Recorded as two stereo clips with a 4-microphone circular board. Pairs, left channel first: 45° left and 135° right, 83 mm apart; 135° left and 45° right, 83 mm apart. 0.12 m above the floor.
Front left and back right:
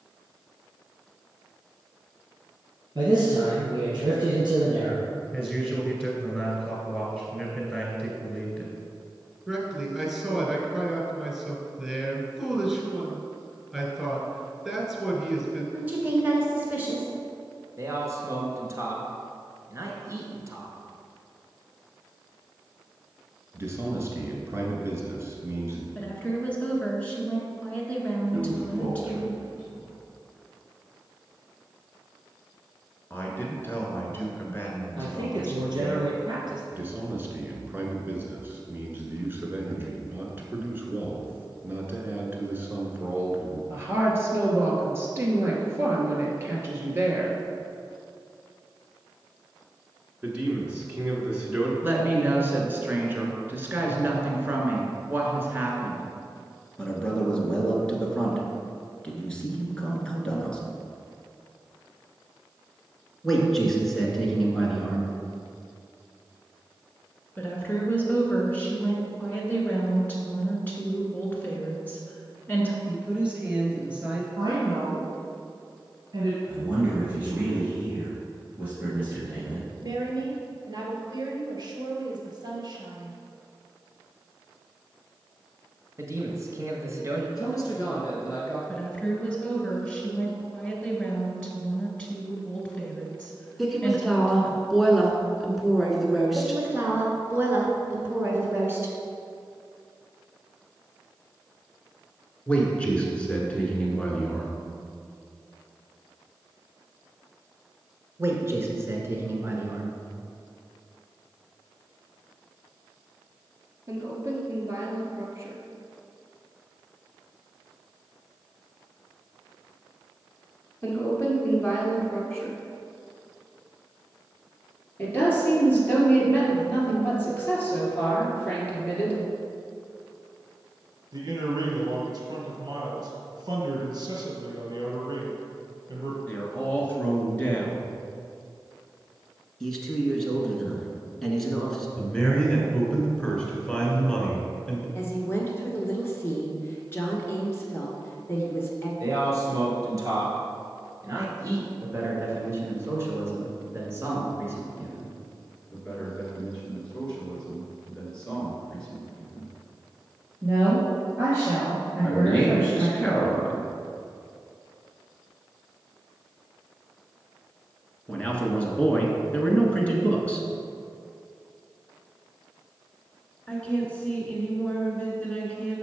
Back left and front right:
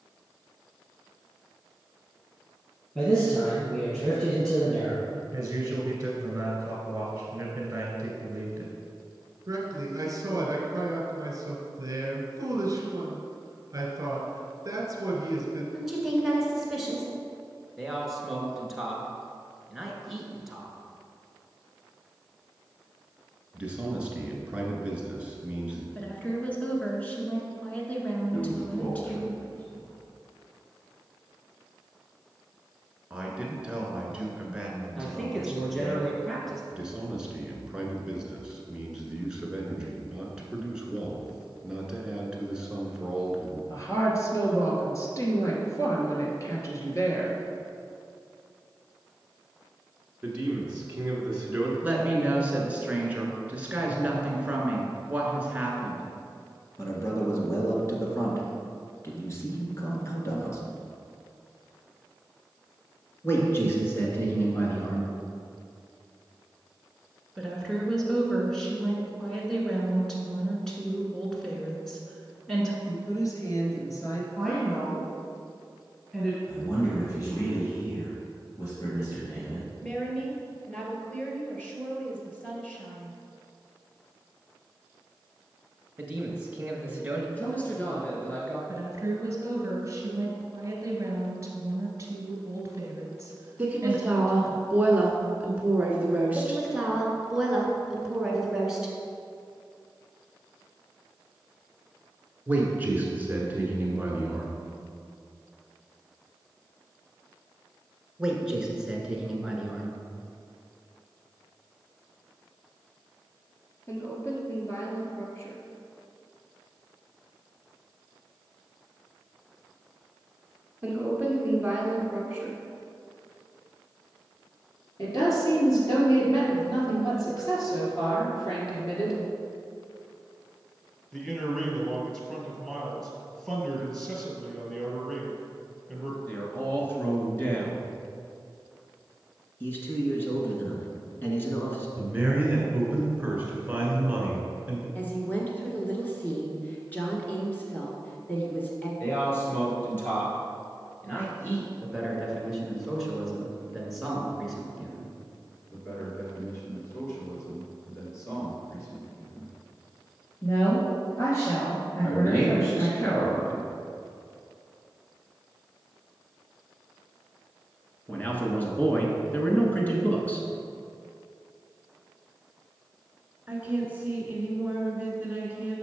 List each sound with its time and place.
3.0 s a man speaking: 150° right, 2.5 m
5.3 s a man speaking: 20° right, 1.9 m
9.5 s a man speaking: 50° right, 1.4 m
15.7 s a woman speaking: 125° right, 1.6 m
17.8 s a man speaking: 130° right, 1.4 m
23.5 s a man speaking: 110° right, 1.3 m
25.9 s a woman speaking: 90° left, 1.3 m
28.3 s a man speaking: 170° left, 1.1 m
33.1 s a man speaking: 20° left, 1.2 m
35.0 s a man speaking: 145° right, 2 m
36.7 s a man speaking: 115° right, 1.2 m
43.7 s a woman speaking: 170° left, 1.7 m
50.2 s a man speaking: 90° right, 1.1 m
51.8 s a woman speaking: 100° right, 1.2 m
56.8 s a man speaking: 115° left, 1.4 m
63.2 s a man speaking: 130° left, 1.6 m
67.4 s a woman speaking: 60° left, 1.5 m
72.9 s a woman speaking: 155° left, 1.8 m
74.4 s a woman speaking: 145° right, 1.9 m
76.5 s a man speaking: 160° left, 2 m
79.8 s a woman speaking: 155° right, 1.8 m
86.0 s a man speaking: 110° right, 1.3 m
87.3 s a man speaking: 70° left, 2 m
88.7 s a woman speaking: 30° right, 1.6 m
93.6 s a woman speaking: 45° right, 1.1 m
96.3 s a woman speaking: 120° right, 1.4 m
102.5 s a man speaking: 10° right, 1.3 m
108.2 s a man speaking: 115° right, 1.2 m
113.9 s a woman speaking: straight behind, 1.9 m
120.8 s a woman speaking: 10° left, 1.3 m
125.0 s a woman speaking: 105° left, 2 m
131.1 s a man speaking: 145° right, 1.9 m
136.3 s a man speaking: 100° left, 1.2 m
139.6 s a man speaking: 120° left, 1.3 m
142.0 s a man speaking: 15° right, 1.5 m
144.9 s a woman speaking: 85° left, 1.3 m
149.0 s a man speaking: 170° right, 2 m
151.8 s a man speaking: 130° right, 1.6 m
155.7 s a man speaking: 110° left, 2 m
160.4 s a woman speaking: 170° left, 1.9 m
162.0 s a man speaking: 105° left, 1.2 m
168.1 s a man speaking: 95° left, 1.1 m
173.5 s a woman speaking: 5° right, 1.4 m